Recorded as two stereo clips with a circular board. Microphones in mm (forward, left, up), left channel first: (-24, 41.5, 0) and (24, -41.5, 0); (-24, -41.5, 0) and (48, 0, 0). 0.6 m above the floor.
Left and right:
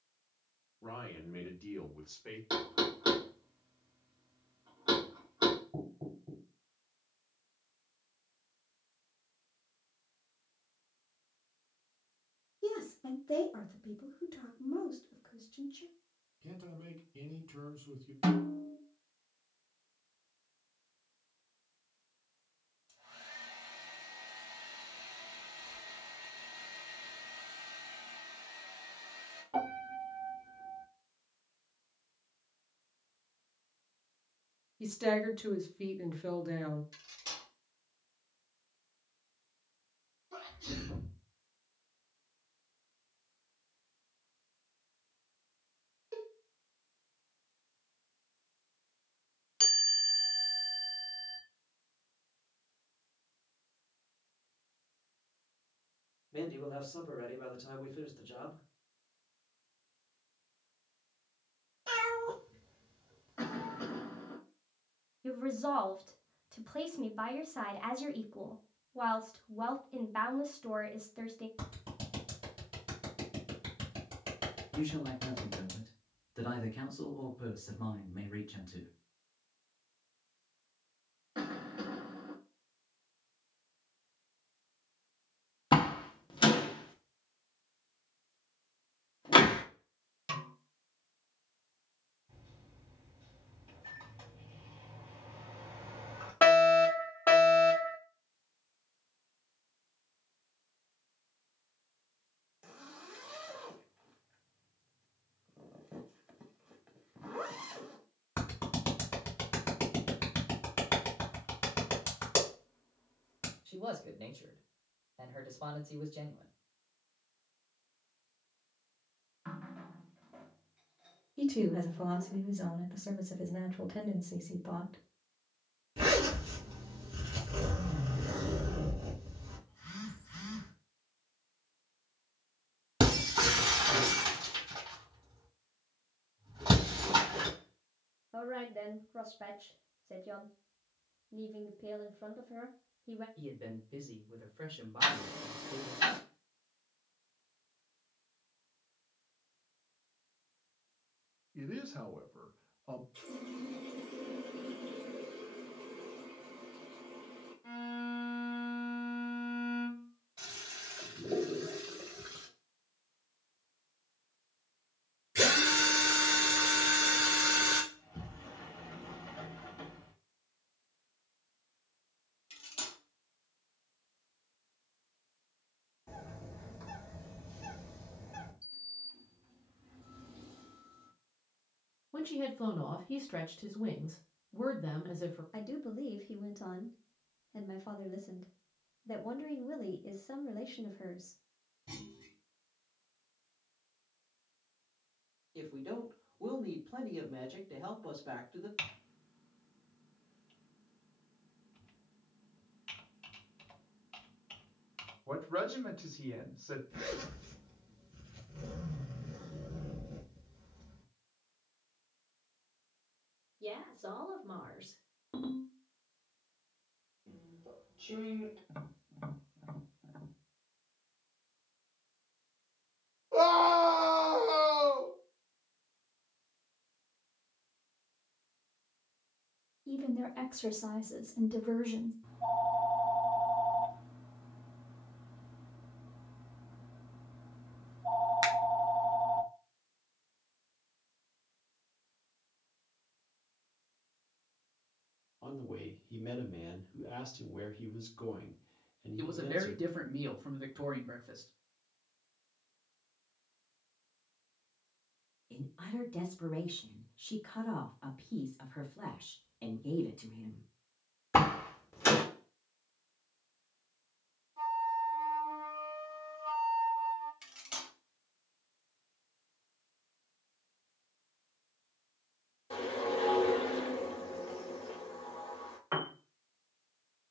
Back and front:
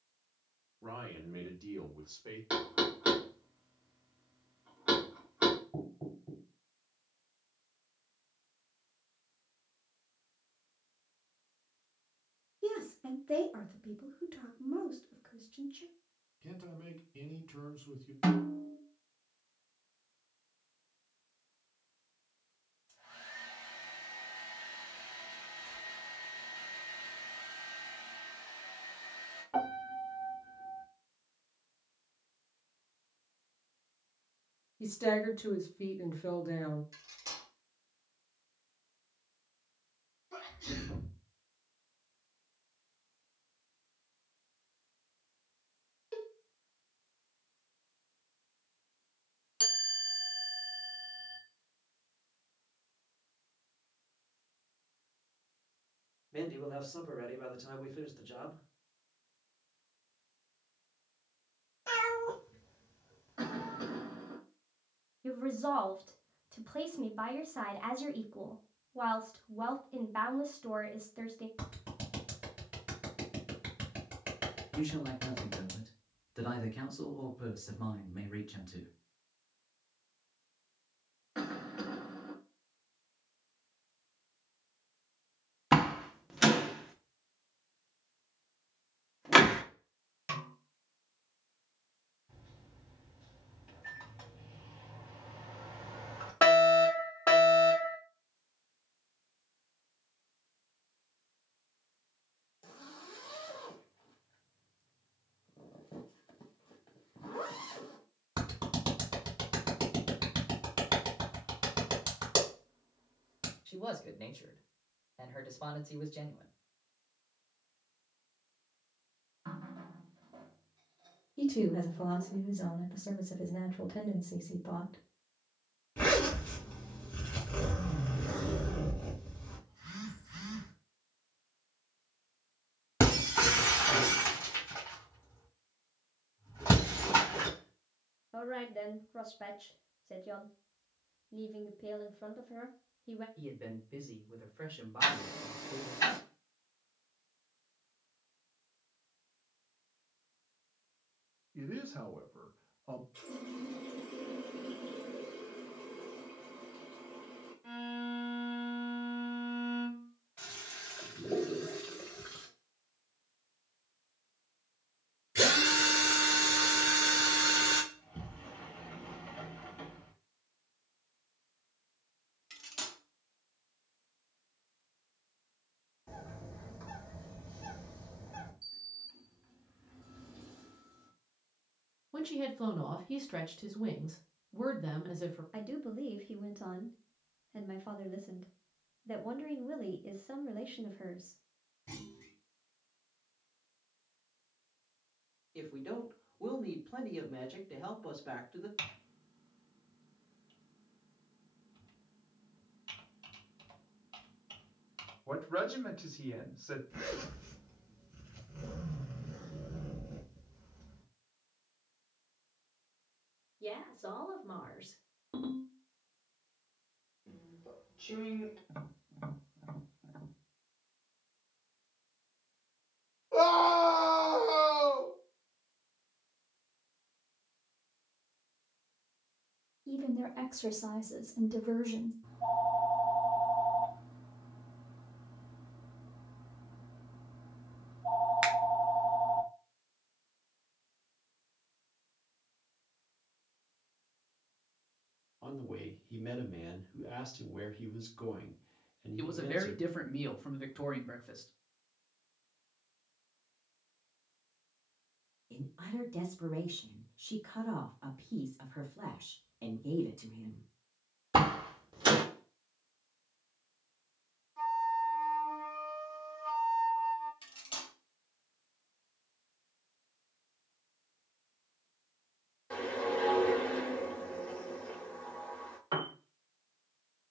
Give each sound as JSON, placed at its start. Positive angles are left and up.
{"t": 0.8, "sound": "a man speaking", "azimuth_deg": 80, "distance_m": 1.0}
{"t": 2.5, "sound": "knocking", "azimuth_deg": -45, "distance_m": 1.2}
{"t": 5.7, "sound": "knocking", "azimuth_deg": -55, "distance_m": 2.0}
{"t": 12.6, "sound": "a woman speaking", "azimuth_deg": 100, "distance_m": 1.0}
{"t": 16.4, "sound": "a man speaking", "azimuth_deg": -45, "distance_m": 2.5}
{"t": 18.2, "sound": "a snare drum", "azimuth_deg": -70, "distance_m": 1.8}
{"t": 22.9, "sound": "a hair dryer", "azimuth_deg": -80, "distance_m": 2.0}
{"t": 29.5, "sound": "a piano", "azimuth_deg": -45, "distance_m": 1.1}
{"t": 34.8, "sound": "a woman speaking", "azimuth_deg": -140, "distance_m": 0.7}
{"t": 36.9, "sound": "cutlery clinking", "azimuth_deg": -20, "distance_m": 1.1}
{"t": 40.3, "sound": "a sneeze", "azimuth_deg": -90, "distance_m": 1.9}
{"t": 46.1, "sound": "a cowbell", "azimuth_deg": -85, "distance_m": 0.6}
{"t": 49.6, "sound": "a chime", "azimuth_deg": -160, "distance_m": 0.6}
{"t": 56.3, "sound": "a man speaking", "azimuth_deg": 125, "distance_m": 1.2}
{"t": 61.9, "sound": "a cat meowing", "azimuth_deg": -90, "distance_m": 0.9}
{"t": 63.4, "sound": "a cough", "azimuth_deg": 65, "distance_m": 1.6}
{"t": 65.2, "sound": "a woman speaking", "azimuth_deg": 5, "distance_m": 0.8}
{"t": 71.6, "sound": "a clap", "azimuth_deg": -45, "distance_m": 2.5}
{"t": 74.7, "sound": "a man speaking", "azimuth_deg": 115, "distance_m": 1.4}
{"t": 81.3, "sound": "a cough", "azimuth_deg": -55, "distance_m": 1.3}
{"t": 85.7, "sound": "a door slam", "azimuth_deg": 115, "distance_m": 0.6}
{"t": 90.3, "sound": "a snare drum", "azimuth_deg": -30, "distance_m": 0.7}
{"t": 92.3, "sound": "a microwave", "azimuth_deg": -45, "distance_m": 2.0}
{"t": 96.4, "sound": "a fire alarm", "azimuth_deg": 165, "distance_m": 1.7}
{"t": 102.6, "sound": "a zipper", "azimuth_deg": -135, "distance_m": 0.8}
{"t": 108.4, "sound": "a clap", "azimuth_deg": 55, "distance_m": 1.3}
{"t": 113.7, "sound": "a man speaking", "azimuth_deg": -75, "distance_m": 1.9}
{"t": 119.5, "sound": "a running tap", "azimuth_deg": 20, "distance_m": 0.6}
{"t": 121.4, "sound": "a woman speaking", "azimuth_deg": -140, "distance_m": 0.9}
{"t": 126.0, "sound": "a zipper", "azimuth_deg": -80, "distance_m": 1.6}
{"t": 129.7, "sound": "a phone buzzing", "azimuth_deg": 60, "distance_m": 1.5}
{"t": 133.0, "sound": "breaking glass", "azimuth_deg": -90, "distance_m": 2.0}
{"t": 138.3, "sound": "a woman speaking", "azimuth_deg": -55, "distance_m": 0.6}
{"t": 143.4, "sound": "a man speaking", "azimuth_deg": -40, "distance_m": 1.5}
{"t": 145.0, "sound": "ticking", "azimuth_deg": -100, "distance_m": 1.6}
{"t": 151.6, "sound": "a man speaking", "azimuth_deg": 0, "distance_m": 0.6}
{"t": 153.1, "sound": "a running tap", "azimuth_deg": -40, "distance_m": 1.6}
{"t": 157.6, "sound": "a violin", "azimuth_deg": 100, "distance_m": 1.2}
{"t": 160.4, "sound": "a toilet flushing", "azimuth_deg": -80, "distance_m": 2.0}
{"t": 165.3, "sound": "a drill", "azimuth_deg": -15, "distance_m": 1.3}
{"t": 167.9, "sound": "a sliding door", "azimuth_deg": 145, "distance_m": 1.5}
{"t": 172.5, "sound": "cutlery clinking", "azimuth_deg": 120, "distance_m": 0.7}
{"t": 176.1, "sound": "a bird", "azimuth_deg": 155, "distance_m": 1.4}
{"t": 178.6, "sound": "a sliding door", "azimuth_deg": -50, "distance_m": 1.7}
{"t": 182.1, "sound": "a woman speaking", "azimuth_deg": 100, "distance_m": 0.7}
{"t": 185.5, "sound": "a woman speaking", "azimuth_deg": 95, "distance_m": 0.7}
{"t": 191.9, "sound": "a clunk", "azimuth_deg": -85, "distance_m": 2.0}
{"t": 195.6, "sound": "a woman speaking", "azimuth_deg": -50, "distance_m": 1.6}
{"t": 198.8, "sound": "typing on a keyboard", "azimuth_deg": 40, "distance_m": 0.7}
{"t": 205.3, "sound": "a woman speaking", "azimuth_deg": -50, "distance_m": 2.0}
{"t": 206.9, "sound": "a zipper", "azimuth_deg": -35, "distance_m": 1.5}
{"t": 213.6, "sound": "a woman speaking", "azimuth_deg": -90, "distance_m": 1.7}
{"t": 215.3, "sound": "a ringtone", "azimuth_deg": 70, "distance_m": 1.1}
{"t": 217.3, "sound": "chewing", "azimuth_deg": -70, "distance_m": 0.9}
{"t": 218.7, "sound": "tapping", "azimuth_deg": -10, "distance_m": 0.6}
{"t": 223.3, "sound": "a scream", "azimuth_deg": -85, "distance_m": 2.0}
{"t": 229.9, "sound": "a woman speaking", "azimuth_deg": 50, "distance_m": 1.3}
{"t": 232.2, "sound": "a phone ringing", "azimuth_deg": -5, "distance_m": 1.1}
{"t": 238.4, "sound": "a finger snap", "azimuth_deg": -40, "distance_m": 0.5}
{"t": 245.4, "sound": "a man speaking", "azimuth_deg": 115, "distance_m": 1.3}
{"t": 249.2, "sound": "a man speaking", "azimuth_deg": -70, "distance_m": 0.8}
{"t": 255.5, "sound": "a woman speaking", "azimuth_deg": 55, "distance_m": 1.1}
{"t": 261.3, "sound": "a door slam", "azimuth_deg": 55, "distance_m": 1.1}
{"t": 264.6, "sound": "a flute", "azimuth_deg": -65, "distance_m": 1.8}
{"t": 267.4, "sound": "cutlery clinking", "azimuth_deg": -140, "distance_m": 0.8}
{"t": 272.7, "sound": "a whoosh", "azimuth_deg": 135, "distance_m": 0.8}
{"t": 275.9, "sound": "a piano", "azimuth_deg": 0, "distance_m": 0.5}